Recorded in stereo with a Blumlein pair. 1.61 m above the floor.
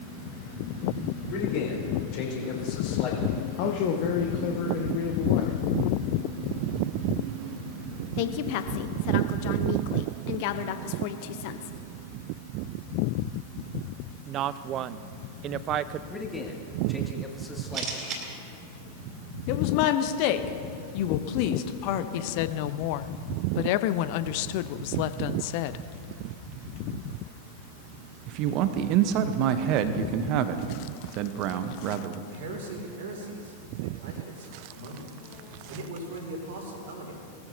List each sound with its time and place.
1.3 s a man speaking: 45° left, 4.5 m
3.6 s a man speaking: 45° left, 1.0 m
8.2 s a woman speaking: 45° left, 0.7 m
14.2 s a woman speaking: 35° right, 0.5 m
16.1 s a man speaking: 10° left, 2 m
17.7 s a camera shutter: 35° right, 3 m
19.5 s a woman speaking: 45° left, 0.9 m
22.1 s a woman speaking: 45° left, 0.5 m
28.3 s a man speaking: 40° right, 0.9 m
32.3 s a man speaking: 55° right, 2.5 m